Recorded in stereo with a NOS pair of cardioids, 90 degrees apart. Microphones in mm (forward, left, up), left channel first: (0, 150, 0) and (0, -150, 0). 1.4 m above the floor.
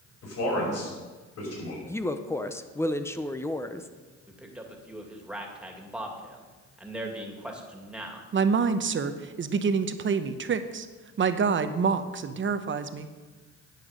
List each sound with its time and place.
0.2 s a man speaking: 55° left, 6 m
1.9 s a woman speaking: 10° left, 0.8 m
4.3 s a man speaking: 5° right, 2.5 m
8.3 s a woman speaking: 40° right, 0.9 m